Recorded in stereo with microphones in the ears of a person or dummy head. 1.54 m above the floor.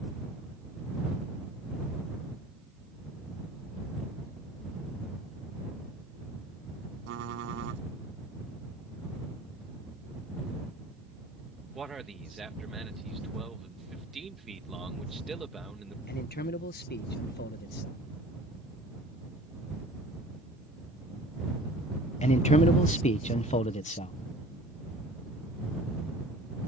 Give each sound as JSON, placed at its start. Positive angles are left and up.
{"t": 7.1, "sound": "typing on a keyboard", "side_deg": -70}
{"t": 11.8, "sound": "a man speaking", "side_deg": -5}
{"t": 16.1, "sound": "a man speaking", "side_deg": 45}
{"t": 22.2, "sound": "a man speaking", "side_deg": 35}